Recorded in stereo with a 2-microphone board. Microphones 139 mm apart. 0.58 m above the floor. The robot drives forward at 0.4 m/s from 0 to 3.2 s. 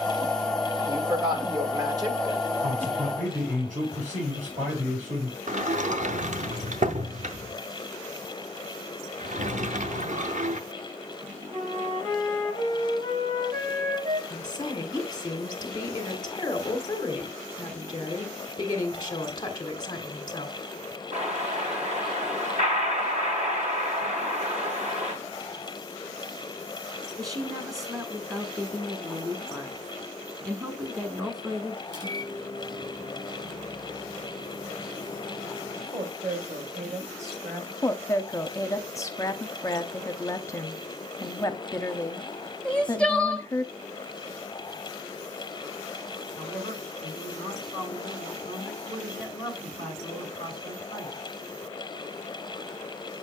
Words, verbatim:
You've forgotten your magic? It is not really angel procedures by the instrument. I'm sorry, he seems to be in a terrible hurry, added Jerry, beginning to show a touch of excitement himself. She never slept without thinking of Lily Park, and hoping that no further. Poor Fairco ate up the scrap. Poor Fairco ate up the scrap of bread they had left him, and wept bitterly. Please but don't. No one heard. However, it was not probable that Romic would get left by the prospect fight.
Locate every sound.
0.8 s a woman speaking: 35° right (ahead or behind), 1.5 m; by 2.4 s 25° right (ahead or behind), 2.0 m
2.6 s a man speaking: 65° right (ahead or behind), 4.5 m
5.5 s a sliding door: 60° right (ahead or behind), 0.6 m
11.5 s a flute: 60° right (ahead or behind), 3.5 m
14.3 s a woman speaking: 30° left (ahead or behind), 1.7 m
21.1 s an explosion: 55° right (ahead or behind), 3.5 m
27.2 s a woman speaking: 25° right (ahead or behind), 1.6 m
31.9 s a microwave: 35° right (ahead or behind), 4 m
35.9 s a woman speaking: 50° right (ahead or behind), 3 m
37.8 s a woman speaking: 20° left (ahead or behind), 0.7 m
42.6 s crying: 10° left (ahead or behind), 0.6 m
46.4 s a man speaking: 70° right (ahead or behind), 7 m